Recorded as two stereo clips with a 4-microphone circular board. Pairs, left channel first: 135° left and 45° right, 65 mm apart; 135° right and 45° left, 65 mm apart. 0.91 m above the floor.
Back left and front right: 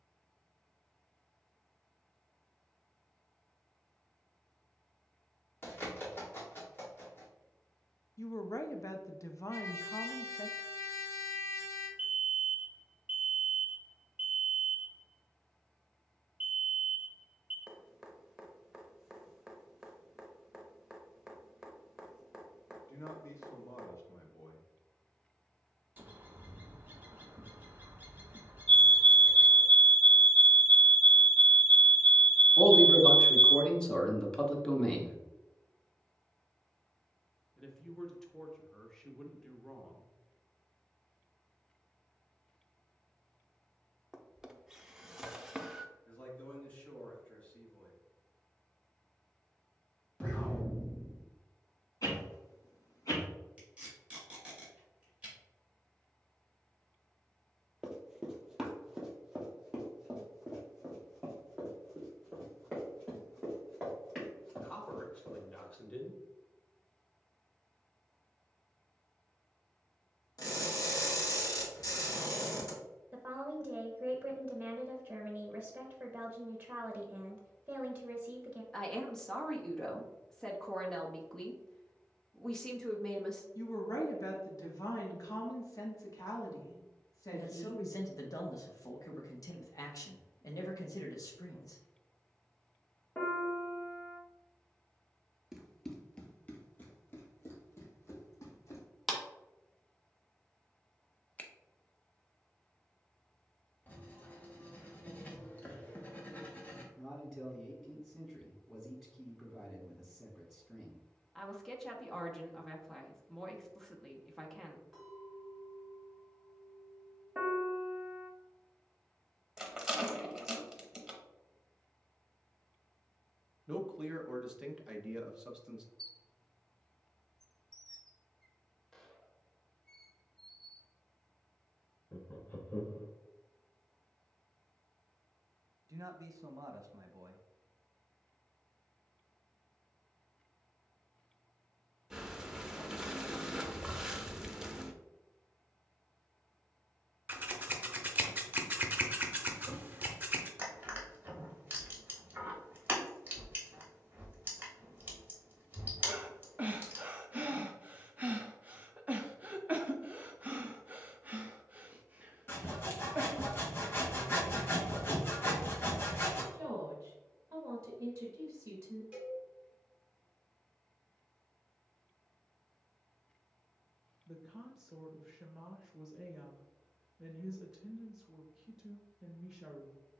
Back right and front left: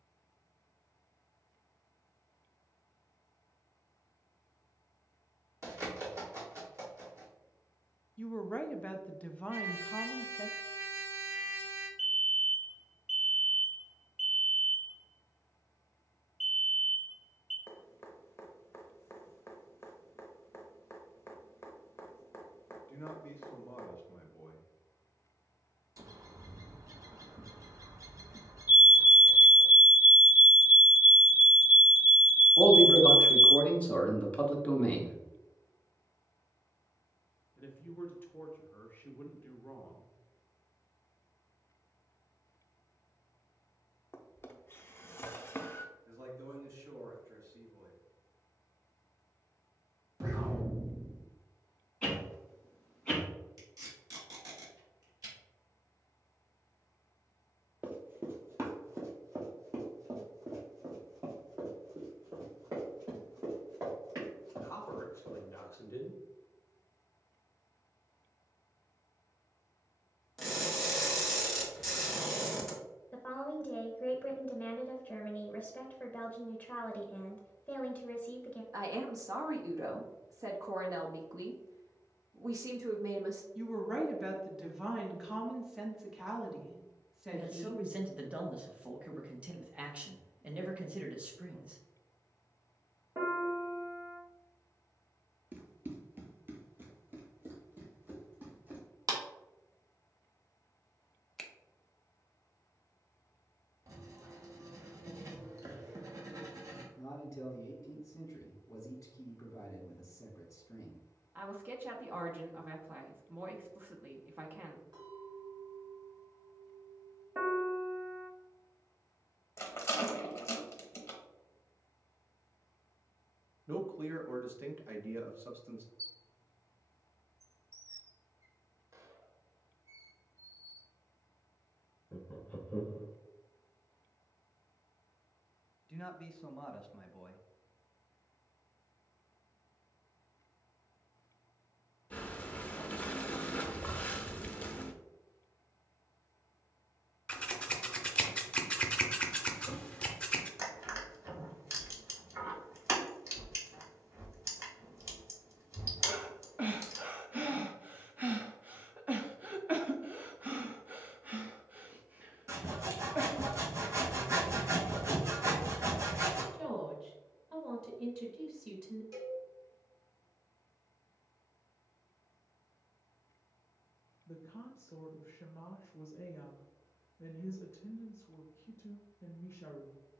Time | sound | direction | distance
5.6 | a bird | 80° left | 2 m
8.2 | a woman speaking | 160° left | 0.5 m
9.5 | a trumpet | 95° left | 0.8 m
12.0 | a fire alarm | 40° right | 1.5 m
17.7 | dripping | 120° right | 0.8 m
22.9 | a man speaking | 170° left | 1.1 m
26.0 | a bird | 15° left | 0.8 m
28.7 | a fire alarm | 70° left | 1.4 m
32.6 | a man speaking | 160° right | 0.9 m
37.6 | a man speaking | 145° right | 0.8 m
44.1 | a drawer | 125° right | 0.6 m
46.1 | a man speaking | 70° left | 1.6 m
50.2 | an explosion | 65° left | 2.5 m
52.0 | a whoosh | 150° left | 1.8 m
53.6 | tape being pulled | 25° left | 2.5 m
57.8 | running footsteps | 25° left | 1.0 m
64.6 | a man speaking | 160° right | 1.4 m
70.4 | crushing | 135° left | 1.8 m
73.1 | a woman speaking | 90° right | 0.8 m
78.7 | a woman speaking | 55° left | 1.2 m
83.5 | a woman speaking | 125° left | 1.4 m
87.3 | a man speaking | 115° left | 0.9 m
93.2 | a piano | 70° left | 1.3 m
95.5 | running footsteps | 35° left | 1.0 m
99.1 | a clap | 45° left | 1.0 m
101.4 | a finger snap | 155° left | 0.6 m
103.9 | writing | 70° left | 1.1 m
107.0 | a man speaking | 145° right | 1.5 m
111.3 | a woman speaking | 55° left | 0.9 m
114.9 | a clink | 45° left | 2 m
117.3 | a piano | 15° left | 0.8 m
119.6 | a rattle | 120° right | 0.9 m
123.7 | a man speaking | 25° left | 0.7 m
126.0 | a squeak | 55° left | 0.6 m
132.1 | laughter | 175° left | 0.5 m
135.9 | a man speaking | 60° right | 0.7 m
142.1 | breathing | 115° right | 0.6 m
147.3 | scissors | 80° right | 0.6 m
150.6 | crushing | 10° left | 1.1 m
156.1 | breathing | 5° left | 0.5 m
162.5 | sawing | 85° left | 1.1 m
166.5 | a woman speaking | 10° right | 1.1 m
169.1 | a cowbell | 25° left | 1.7 m
174.3 | a woman speaking | 125° right | 0.7 m